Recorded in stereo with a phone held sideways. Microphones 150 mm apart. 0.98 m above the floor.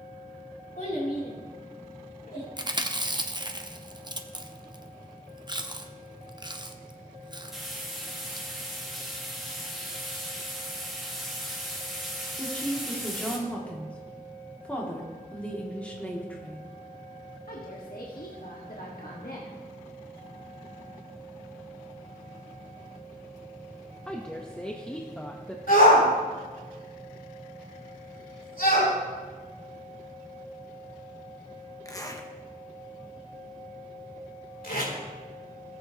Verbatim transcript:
Hola, miren. The chief is Sir John Hawkins, father of the English slave trade. I dare say he thought that I'd gone then. I dare say he thought that...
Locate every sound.
0.8 s a child speaking: 65° left (ahead or behind), 4.5 m; by 2.5 s 85° left, 4 m
2.6 s chewing: 30° right (ahead or behind), 0.6 m
7.5 s frying: centre (ahead or behind), 2 m
12.4 s a woman speaking: 10° left (ahead or behind), 2 m
17.5 s a woman speaking: 75° left (ahead or behind), 1.3 m
24.1 s a woman speaking: 5° left (ahead or behind), 0.7 m
25.7 s a shout: 80° left, 4.5 m
31.9 s a zipper: 20° left (ahead or behind), 0.9 m
34.6 s tape being pulled: 85° left, 2.5 m